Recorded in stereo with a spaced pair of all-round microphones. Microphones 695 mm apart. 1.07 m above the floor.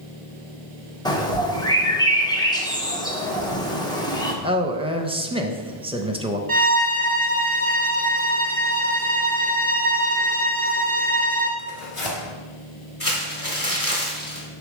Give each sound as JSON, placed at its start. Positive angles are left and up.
{"t": 1.1, "sound": "a bird", "side_deg": 5, "distance_m": 1.0}
{"t": 4.4, "sound": "a man speaking", "side_deg": -10, "distance_m": 0.8}
{"t": 6.5, "sound": "a violin", "side_deg": -30, "distance_m": 1.7}
{"t": 11.6, "sound": "tearing paper", "side_deg": 45, "distance_m": 2.0}
{"t": 13.0, "sound": "crumpling", "side_deg": 50, "distance_m": 2.5}